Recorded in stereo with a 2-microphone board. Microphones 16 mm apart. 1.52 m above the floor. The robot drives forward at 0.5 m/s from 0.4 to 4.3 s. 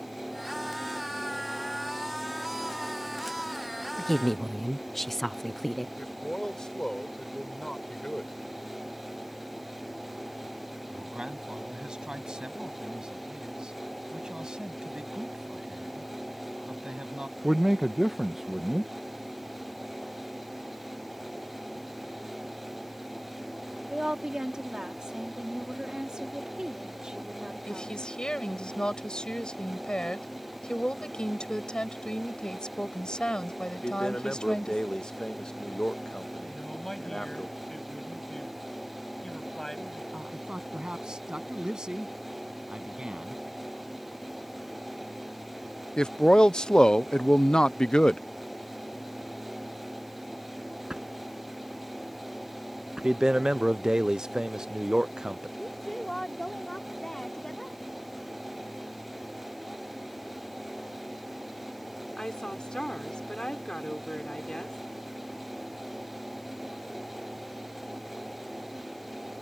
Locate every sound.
4.0 s a woman speaking: 10° left (ahead or behind); by 5.9 s 15° left (ahead or behind)
6.0 s a man speaking: 45° left (ahead or behind)
10.9 s a man speaking: 70° right (ahead or behind)
17.4 s a man speaking: 20° right (ahead or behind)
23.9 s a woman speaking: 65° right (ahead or behind)
27.7 s a woman speaking: 90° left
33.8 s a man speaking: 70° left (ahead or behind)
36.5 s a woman speaking: 25° left (ahead or behind)
40.1 s a man speaking: 70° right (ahead or behind)
46.0 s a man speaking: 75° left (ahead or behind)
50.9 s a drawer: 55° right (ahead or behind)
53.0 s a man speaking: 60° right (ahead or behind)
55.6 s a woman speaking: 35° left (ahead or behind)
62.2 s a woman speaking: 70° left (ahead or behind)